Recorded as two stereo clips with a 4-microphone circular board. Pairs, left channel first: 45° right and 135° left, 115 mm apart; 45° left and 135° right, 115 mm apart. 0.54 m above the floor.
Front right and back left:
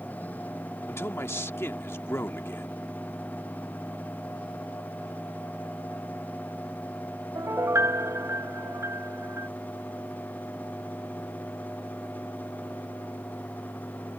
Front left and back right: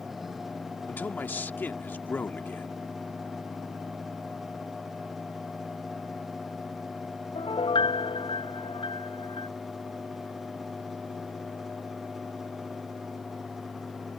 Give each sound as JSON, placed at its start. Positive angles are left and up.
{"t": 0.9, "sound": "a man speaking", "azimuth_deg": -5}
{"t": 7.3, "sound": "a piano", "azimuth_deg": 70}